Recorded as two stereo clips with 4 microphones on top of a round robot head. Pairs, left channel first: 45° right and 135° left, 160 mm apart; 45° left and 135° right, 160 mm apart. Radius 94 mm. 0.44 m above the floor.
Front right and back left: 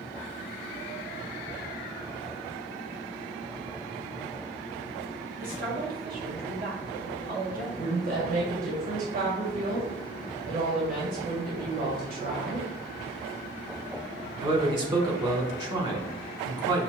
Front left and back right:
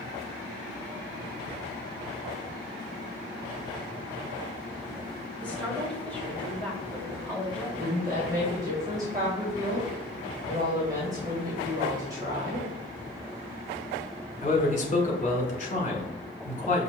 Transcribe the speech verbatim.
Wouldn't that make a difference, Copperfield? At all events, wouldn't it be wrong to try? However, he spoke up well at the trial, and quite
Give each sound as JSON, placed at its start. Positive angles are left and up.
{"t": 5.4, "sound": "a woman speaking", "azimuth_deg": 125, "distance_m": 1.9}
{"t": 7.8, "sound": "a woman speaking", "azimuth_deg": 160, "distance_m": 2.0}
{"t": 14.4, "sound": "a man speaking", "azimuth_deg": 80, "distance_m": 1.8}